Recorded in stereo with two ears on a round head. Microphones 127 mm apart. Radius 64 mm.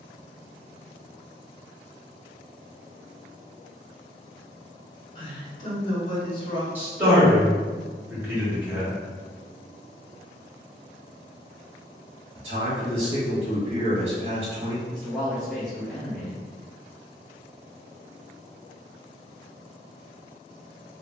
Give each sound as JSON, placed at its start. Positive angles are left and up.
{"t": 5.2, "sound": "a man speaking", "side_deg": 35, "distance_m": 1.2}
{"t": 6.8, "sound": "a man speaking", "side_deg": -15, "distance_m": 1.4}
{"t": 12.3, "sound": "a man speaking", "side_deg": -45, "distance_m": 1.5}
{"t": 14.9, "sound": "a man speaking", "side_deg": 5, "distance_m": 0.6}